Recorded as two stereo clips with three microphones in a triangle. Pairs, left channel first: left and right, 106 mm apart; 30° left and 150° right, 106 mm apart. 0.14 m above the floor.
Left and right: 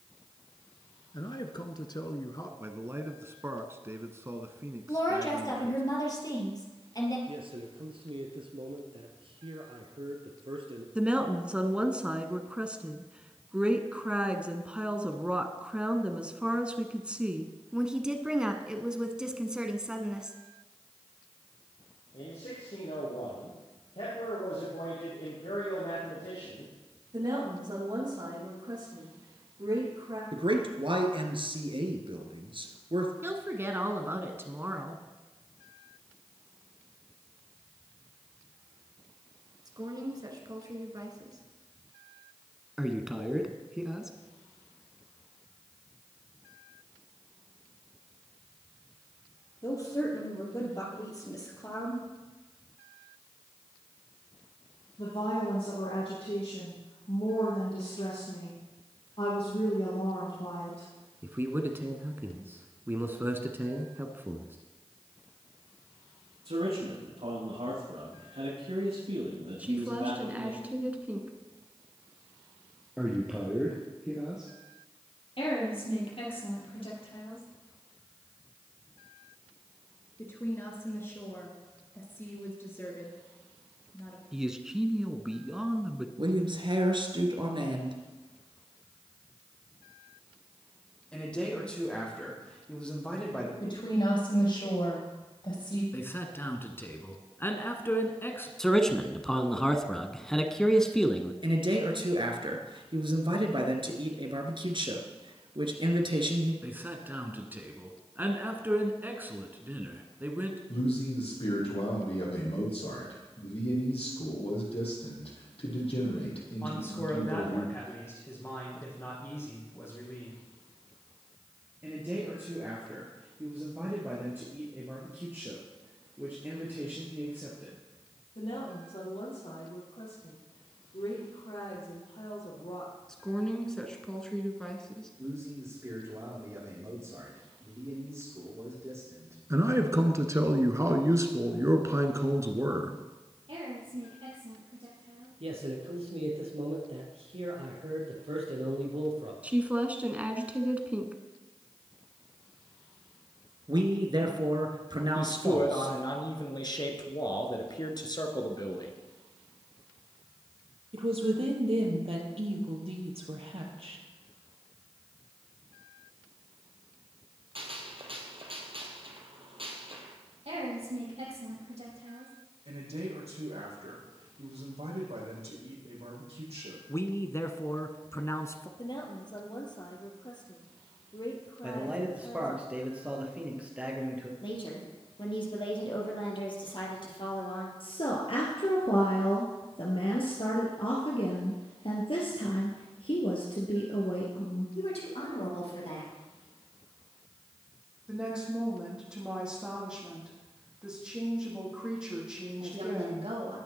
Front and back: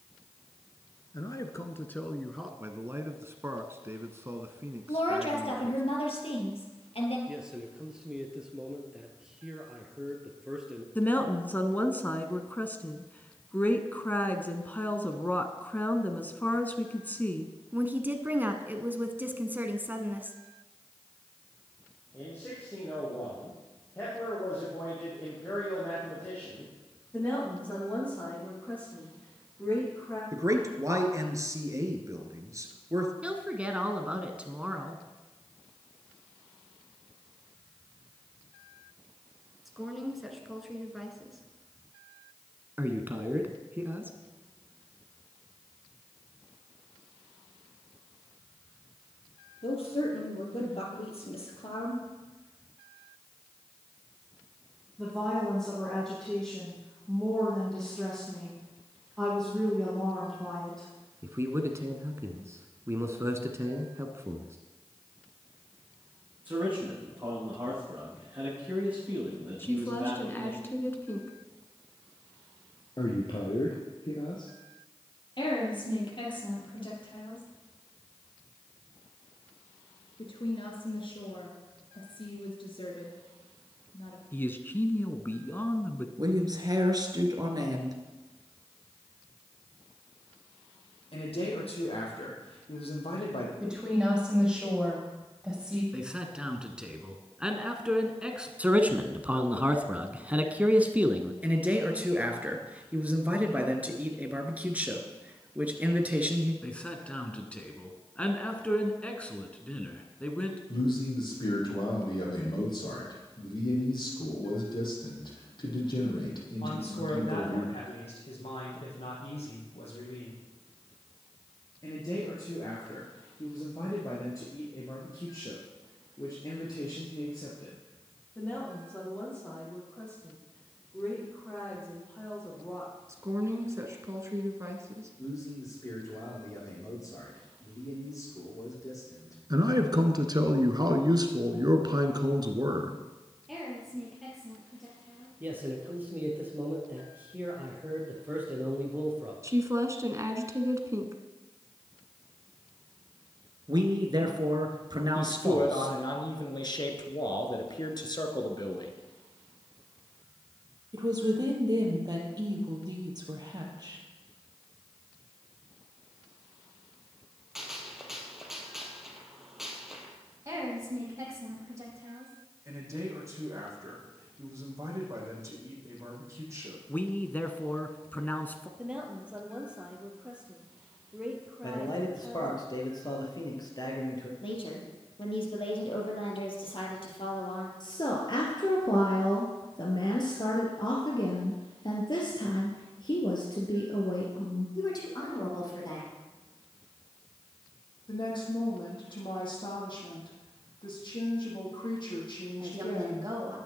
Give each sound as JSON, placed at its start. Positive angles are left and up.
{"t": 1.1, "sound": "a man speaking", "azimuth_deg": 65, "distance_m": 1.5}
{"t": 2.6, "sound": "a man speaking", "azimuth_deg": -120, "distance_m": 1.1}
{"t": 4.9, "sound": "a woman speaking", "azimuth_deg": 40, "distance_m": 3.5}
{"t": 7.3, "sound": "a man speaking", "azimuth_deg": -65, "distance_m": 2.5}
{"t": 10.9, "sound": "a woman speaking", "azimuth_deg": -25, "distance_m": 1.2}
{"t": 17.7, "sound": "a woman speaking", "azimuth_deg": -155, "distance_m": 1.0}
{"t": 22.1, "sound": "a man speaking", "azimuth_deg": 95, "distance_m": 5.0}
{"t": 27.1, "sound": "a woman speaking", "azimuth_deg": -45, "distance_m": 7.5}
{"t": 30.3, "sound": "a man speaking", "azimuth_deg": -100, "distance_m": 1.9}
{"t": 33.2, "sound": "a woman speaking", "azimuth_deg": -90, "distance_m": 1.2}
{"t": 39.6, "sound": "a woman speaking", "azimuth_deg": -60, "distance_m": 2.5}
{"t": 42.8, "sound": "a man speaking", "azimuth_deg": -170, "distance_m": 1.3}
{"t": 49.6, "sound": "a woman speaking", "azimuth_deg": 35, "distance_m": 4.0}
{"t": 55.0, "sound": "a woman speaking", "azimuth_deg": 115, "distance_m": 6.0}
{"t": 61.2, "sound": "a man speaking", "azimuth_deg": -130, "distance_m": 1.5}
{"t": 66.5, "sound": "a man speaking", "azimuth_deg": -75, "distance_m": 7.5}
{"t": 69.6, "sound": "a woman speaking", "azimuth_deg": -25, "distance_m": 2.0}
{"t": 73.0, "sound": "a man speaking", "azimuth_deg": -5, "distance_m": 2.5}
{"t": 75.4, "sound": "a woman speaking", "azimuth_deg": 65, "distance_m": 4.0}
{"t": 80.2, "sound": "a woman speaking", "azimuth_deg": 30, "distance_m": 2.5}
{"t": 84.3, "sound": "a man speaking", "azimuth_deg": -10, "distance_m": 1.1}
{"t": 86.2, "sound": "a woman speaking", "azimuth_deg": -110, "distance_m": 2.0}
{"t": 91.1, "sound": "a man speaking", "azimuth_deg": 10, "distance_m": 4.5}
{"t": 93.6, "sound": "a woman speaking", "azimuth_deg": 130, "distance_m": 6.5}
{"t": 95.9, "sound": "a man speaking", "azimuth_deg": 135, "distance_m": 1.5}
{"t": 98.6, "sound": "a man speaking", "azimuth_deg": 165, "distance_m": 1.0}
{"t": 101.4, "sound": "a man speaking", "azimuth_deg": -75, "distance_m": 2.0}
{"t": 106.6, "sound": "a man speaking", "azimuth_deg": -35, "distance_m": 1.9}
{"t": 110.7, "sound": "a man speaking", "azimuth_deg": 70, "distance_m": 5.0}
{"t": 116.6, "sound": "a man speaking", "azimuth_deg": 25, "distance_m": 5.5}
{"t": 121.8, "sound": "a man speaking", "azimuth_deg": -20, "distance_m": 2.5}
{"t": 128.3, "sound": "a woman speaking", "azimuth_deg": 105, "distance_m": 5.5}
{"t": 133.1, "sound": "a woman speaking", "azimuth_deg": 170, "distance_m": 2.0}
{"t": 135.2, "sound": "a man speaking", "azimuth_deg": -25, "distance_m": 7.5}
{"t": 139.5, "sound": "a man speaking", "azimuth_deg": -135, "distance_m": 1.4}
{"t": 143.5, "sound": "a woman speaking", "azimuth_deg": -60, "distance_m": 3.5}
{"t": 145.4, "sound": "a man speaking", "azimuth_deg": -80, "distance_m": 4.0}
{"t": 149.4, "sound": "a woman speaking", "azimuth_deg": -150, "distance_m": 1.3}
{"t": 153.7, "sound": "a man speaking", "azimuth_deg": -120, "distance_m": 1.8}
{"t": 155.2, "sound": "a man speaking", "azimuth_deg": 60, "distance_m": 2.0}
{"t": 160.9, "sound": "a woman speaking", "azimuth_deg": -105, "distance_m": 3.5}
{"t": 167.6, "sound": "a gunshot", "azimuth_deg": -65, "distance_m": 2.5}
{"t": 170.4, "sound": "a woman speaking", "azimuth_deg": -90, "distance_m": 7.0}
{"t": 172.7, "sound": "a man speaking", "azimuth_deg": -90, "distance_m": 5.5}
{"t": 176.9, "sound": "a man speaking", "azimuth_deg": 80, "distance_m": 1.1}
{"t": 178.8, "sound": "a woman speaking", "azimuth_deg": 130, "distance_m": 3.0}
{"t": 181.6, "sound": "a man speaking", "azimuth_deg": -15, "distance_m": 3.5}
{"t": 184.4, "sound": "a woman speaking", "azimuth_deg": 55, "distance_m": 3.5}
{"t": 187.8, "sound": "a woman speaking", "azimuth_deg": 70, "distance_m": 2.5}
{"t": 194.8, "sound": "a woman speaking", "azimuth_deg": 80, "distance_m": 7.0}
{"t": 198.1, "sound": "a woman speaking", "azimuth_deg": -10, "distance_m": 6.0}
{"t": 202.6, "sound": "a woman speaking", "azimuth_deg": -95, "distance_m": 6.0}